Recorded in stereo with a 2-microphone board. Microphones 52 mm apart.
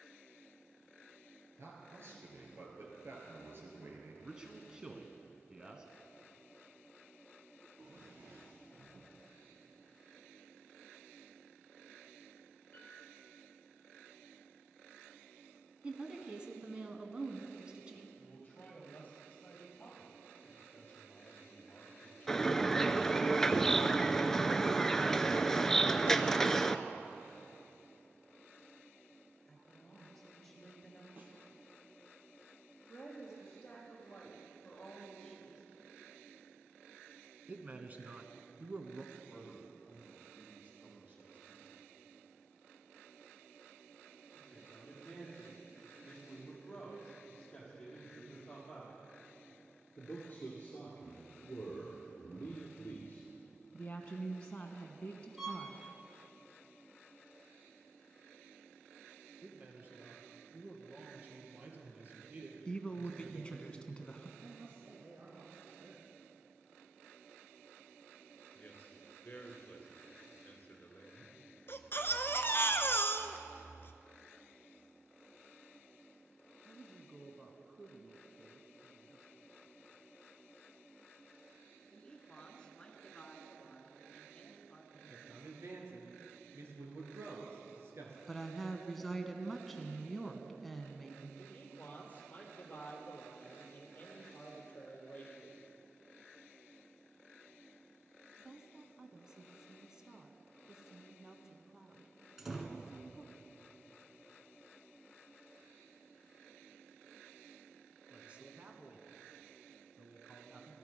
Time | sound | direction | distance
1.6 | a man speaking | 50° right (ahead or behind) | 3.5 m
4.2 | a man speaking | 15° right (ahead or behind) | 1.1 m
7.6 | a drawer | 55° right (ahead or behind) | 5 m
12.7 | a piano | 40° left (ahead or behind) | 1.8 m
15.8 | a woman speaking | 20° right (ahead or behind) | 1.3 m
18.2 | a man speaking | 30° left (ahead or behind) | 4.5 m
22.3 | a bird | 5° left (ahead or behind) | 0.5 m
29.5 | a woman speaking | centre (ahead or behind) | 3 m
31.2 | a snare drum | 40° right (ahead or behind) | 2.5 m
32.9 | a woman speaking | 15° left (ahead or behind) | 5 m
37.5 | a man speaking | 30° right (ahead or behind) | 1.2 m
39.1 | a man speaking | 40° right (ahead or behind) | 5.5 m
44.4 | a man speaking | 15° left (ahead or behind) | 5.5 m
50.0 | a man speaking | 35° left (ahead or behind) | 2.5 m
53.7 | a woman speaking | 25° left (ahead or behind) | 1.0 m
55.4 | a violin | 5° right (ahead or behind) | 2 m
59.4 | a man speaking | 35° right (ahead or behind) | 3 m
62.6 | a man speaking | 20° left (ahead or behind) | 1.1 m
64.4 | a man speaking | 45° right (ahead or behind) | 1.9 m
68.5 | a man speaking | 35° left (ahead or behind) | 2.5 m
71.7 | a baby crying | 50° left (ahead or behind) | 0.7 m
76.7 | a woman speaking | 10° right (ahead or behind) | 1.2 m
81.9 | a man speaking | 15° left (ahead or behind) | 1.6 m
84.9 | a man speaking | 55° right (ahead or behind) | 3 m
88.3 | a woman speaking | centre (ahead or behind) | 1.1 m
91.4 | a man speaking | 30° left (ahead or behind) | 3.5 m
98.4 | a woman speaking | 10° right (ahead or behind) | 1.2 m
102.4 | a door slam | 5° right (ahead or behind) | 1.5 m
108.1 | a man speaking | 25° right (ahead or behind) | 1.7 m